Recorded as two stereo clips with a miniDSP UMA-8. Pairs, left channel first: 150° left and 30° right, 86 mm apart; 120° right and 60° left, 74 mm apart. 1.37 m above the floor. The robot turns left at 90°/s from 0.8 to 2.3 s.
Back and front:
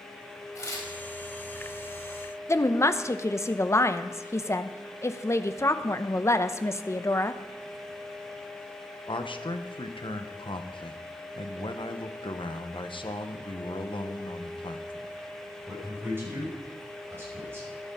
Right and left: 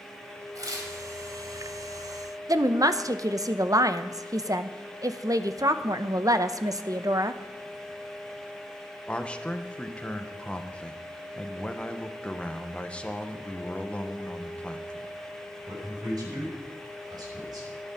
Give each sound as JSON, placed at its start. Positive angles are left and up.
{"t": 0.6, "sound": "tearing paper", "azimuth_deg": 100, "distance_m": 3.5}
{"t": 2.5, "sound": "a woman speaking", "azimuth_deg": 95, "distance_m": 0.7}
{"t": 9.1, "sound": "a man speaking", "azimuth_deg": 165, "distance_m": 1.1}
{"t": 15.7, "sound": "a man speaking", "azimuth_deg": 30, "distance_m": 5.5}